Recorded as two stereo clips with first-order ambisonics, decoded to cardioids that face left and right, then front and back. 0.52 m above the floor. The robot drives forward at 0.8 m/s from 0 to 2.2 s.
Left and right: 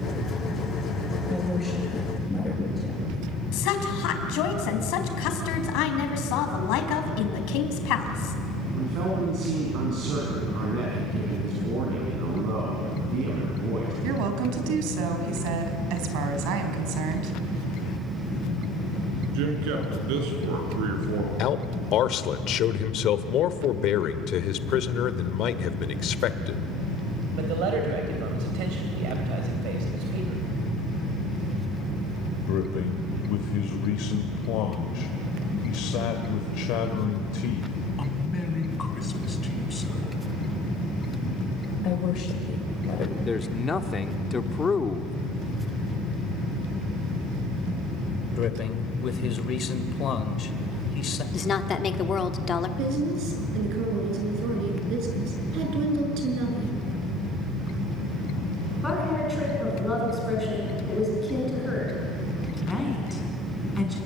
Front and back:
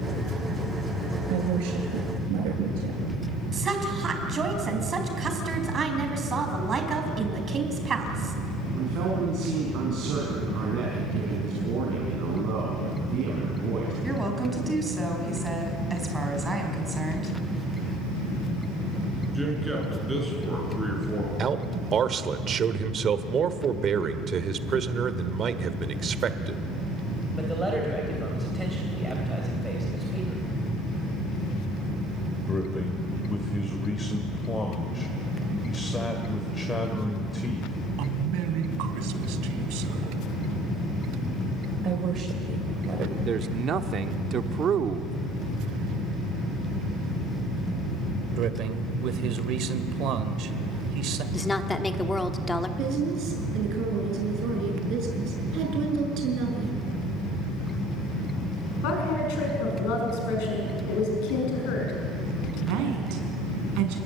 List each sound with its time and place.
1.3 s a woman speaking: 175° left, 6.5 m
3.5 s a woman speaking: 115° left, 4 m
8.7 s a man speaking: 135° right, 5 m
14.0 s a woman speaking: 100° right, 4.5 m
19.3 s a man speaking: 95° right, 6.5 m
21.4 s a man speaking: 125° left, 1.4 m
27.4 s a man speaking: 95° right, 3.5 m
32.5 s a man speaking: 75° left, 1.9 m
38.0 s a man speaking: 165° left, 3 m
41.8 s a woman speaking: 130° left, 2.5 m
43.2 s a man speaking: 150° left, 1.1 m
48.4 s a man speaking: 140° left, 1.6 m
51.3 s a woman speaking: 70° left, 1.2 m
52.8 s a woman speaking: 130° right, 6.5 m
58.8 s a woman speaking: 5° left, 6 m
62.5 s a woman speaking: straight behind, 6.5 m